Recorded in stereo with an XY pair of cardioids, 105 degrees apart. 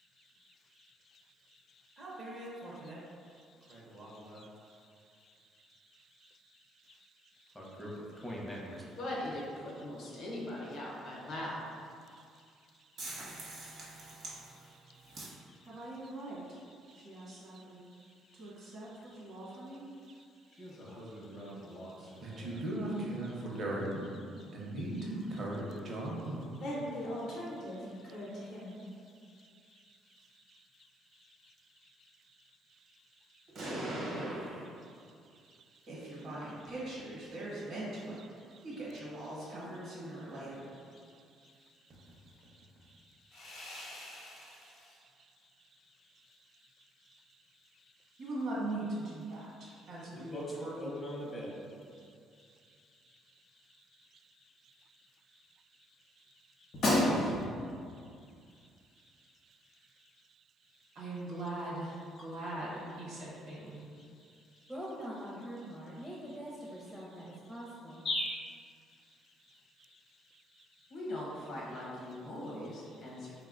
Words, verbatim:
Our period for today. Right, well, uh, a group of twenty members. But he didn't put almost anybody out by loud. Have I been right, she asked sadly, to accept what you offer me? She has a husband around the lots. And you do not care for Gary and meet Courage John. Then the alternative occurred to him. If you're buying pictures, there's an end to it. You get your walls covered sooner or later. You will not need to do that. Answer the books were open on the bed. I am glad, glad, he said faintly. Rhoda, on her part, made the best of herself that is possible. We don't fight like you boys, answered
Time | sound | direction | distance
2.0 | a man speaking | 45° right | 0.6 m
7.5 | a man speaking | 10° left | 0.6 m
9.0 | a woman speaking | 70° left | 0.7 m
13.0 | frying | 55° right | 1.0 m
15.7 | a woman speaking | 50° right | 1.0 m
20.5 | a man speaking | 45° left | 0.7 m
22.2 | a man speaking | 45° right | 0.7 m
26.6 | a woman speaking | 65° left | 0.6 m
33.5 | an explosion | 55° right | 0.8 m
35.9 | a woman speaking | 55° right | 0.9 m
41.9 | tapping | 45° right | 0.6 m
43.3 | sawing | 70° left | 0.9 m
48.2 | a woman speaking | 55° right | 1.0 m
50.1 | a man speaking | 35° left | 0.6 m
56.7 | a gunshot | 65° left | 0.8 m
61.0 | a woman speaking | 60° right | 0.9 m
64.7 | a woman speaking | straight ahead | 0.5 m
68.0 | a bird | 50° left | 0.6 m
70.9 | a woman speaking | 65° left | 0.9 m